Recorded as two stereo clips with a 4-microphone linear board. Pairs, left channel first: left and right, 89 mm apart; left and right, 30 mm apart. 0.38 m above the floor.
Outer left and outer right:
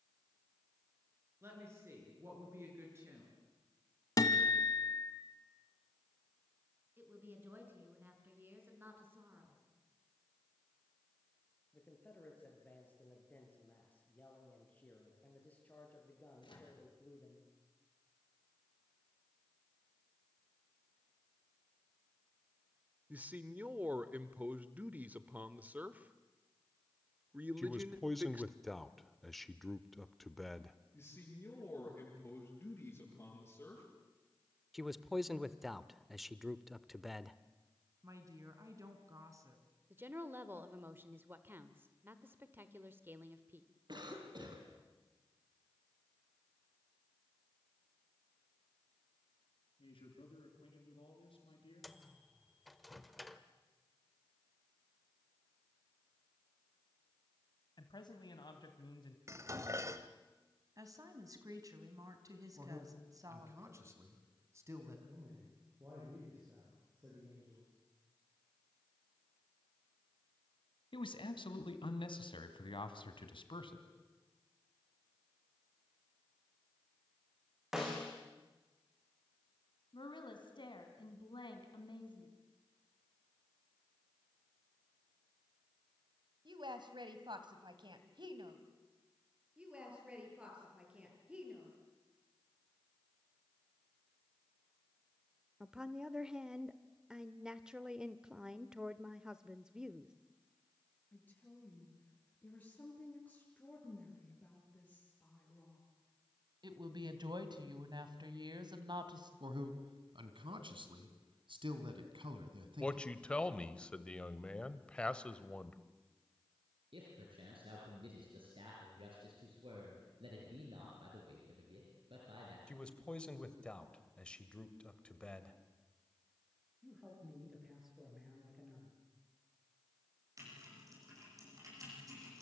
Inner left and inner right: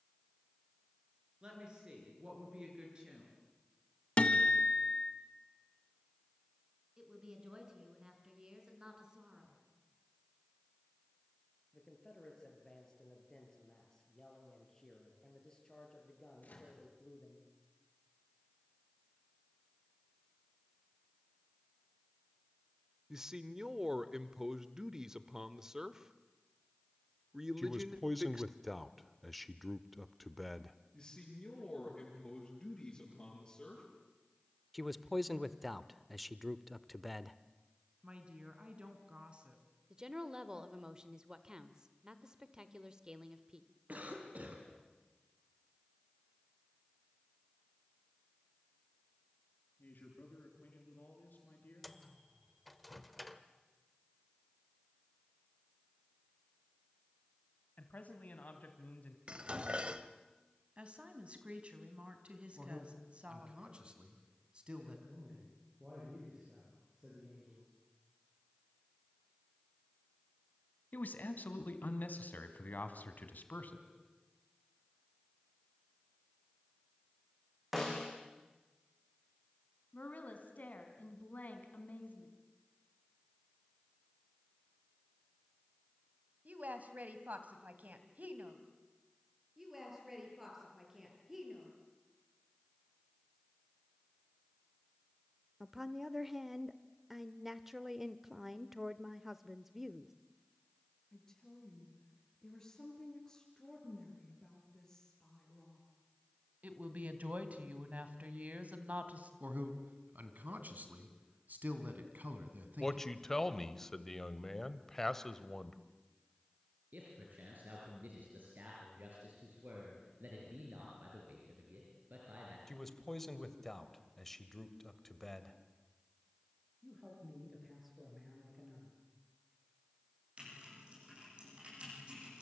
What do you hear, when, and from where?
1.4 s a woman speaking: 30° right (ahead or behind), 6.5 m
4.2 s a guitar: 40° left (ahead or behind), 1.7 m
7.0 s a woman speaking: 25° right (ahead or behind), 5 m
11.7 s a man speaking: 20° left (ahead or behind), 6.5 m
16.4 s a microwave: 65° left (ahead or behind), 6 m
23.1 s a man speaking: 20° right (ahead or behind), 0.8 m
27.6 s a man speaking: centre (ahead or behind), 0.8 m
30.9 s a man speaking: 25° left (ahead or behind), 9 m
34.7 s a man speaking: centre (ahead or behind), 0.8 m
38.0 s a woman speaking: 40° right (ahead or behind), 4 m
39.9 s a woman speaking: 25° right (ahead or behind), 1.3 m
43.9 s a cough: 55° right (ahead or behind), 4.5 m
49.8 s a man speaking: 75° left (ahead or behind), 6.5 m
51.8 s a microwave: centre (ahead or behind), 1.2 m
57.8 s a man speaking: 55° left (ahead or behind), 2.0 m
59.3 s dishes clattering: 35° right (ahead or behind), 1.2 m
60.8 s a woman speaking: 40° right (ahead or behind), 3 m
62.6 s a man speaking: 35° right (ahead or behind), 3.5 m
65.1 s a man speaking: 30° right (ahead or behind), 9.5 m
70.9 s a man speaking: 70° left (ahead or behind), 2.5 m
77.7 s a snare drum: 5° right (ahead or behind), 7 m
79.9 s a woman speaking: 65° left (ahead or behind), 3.5 m
86.5 s a woman speaking: 60° right (ahead or behind), 3 m
89.6 s a woman speaking: 15° right (ahead or behind), 8 m
95.6 s a woman speaking: 10° right (ahead or behind), 0.8 m
101.1 s a woman speaking: 20° left (ahead or behind), 8 m
106.6 s a woman speaking: 55° right (ahead or behind), 2.5 m
109.4 s a man speaking: 70° right (ahead or behind), 3 m
112.8 s a man speaking: 10° left (ahead or behind), 1.4 m
116.9 s a man speaking: 75° right (ahead or behind), 5.5 m
122.7 s a man speaking: 10° left (ahead or behind), 2 m
126.8 s a man speaking: 5° right (ahead or behind), 8 m
130.4 s typing on a keyboard: 40° right (ahead or behind), 10 m